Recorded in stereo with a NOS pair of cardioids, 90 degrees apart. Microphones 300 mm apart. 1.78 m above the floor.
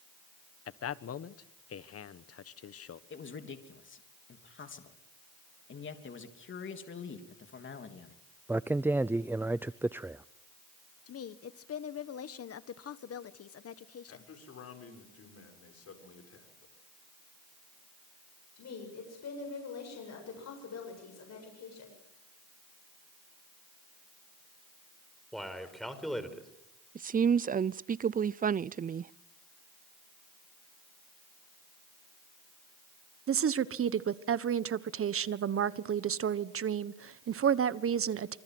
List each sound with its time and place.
0.7 s a man speaking: 50° left, 1.4 m
3.1 s a man speaking: 40° left, 3 m
8.5 s a man speaking: 5° right, 0.6 m
11.1 s a woman speaking: 50° left, 1.6 m
14.1 s a man speaking: 50° left, 6.5 m
18.6 s a woman speaking: 60° left, 8 m
25.3 s a man speaking: straight ahead, 5.5 m
26.9 s a woman speaking: 30° right, 0.6 m
33.3 s a woman speaking: 45° right, 1.4 m